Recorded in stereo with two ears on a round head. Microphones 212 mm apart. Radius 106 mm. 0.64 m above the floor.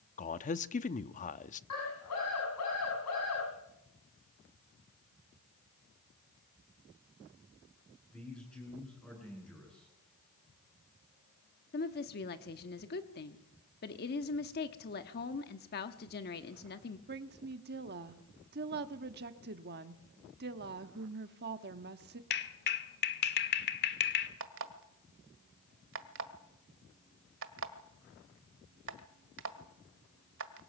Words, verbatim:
God has given you eyes. These Jews are dangerous. Some of this relaxation is a good thing, but it is a mistake to let home and spouse degenerate into nothing. Brings me Dilla, Dilla the rejected one, Dilla whom her father must sit.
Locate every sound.
0.2 s a man speaking: 30° left (ahead or behind), 0.7 m
1.7 s a scream: 75° left (ahead or behind), 6.5 m
8.1 s a man speaking: 5° left (ahead or behind), 9.5 m
11.7 s a woman speaking: 45° left (ahead or behind), 1.1 m
17.1 s a woman speaking: 45° right (ahead or behind), 1.1 m
22.3 s a clap: 45° left (ahead or behind), 1.6 m
24.4 s an alarm clock: 55° right (ahead or behind), 1.7 m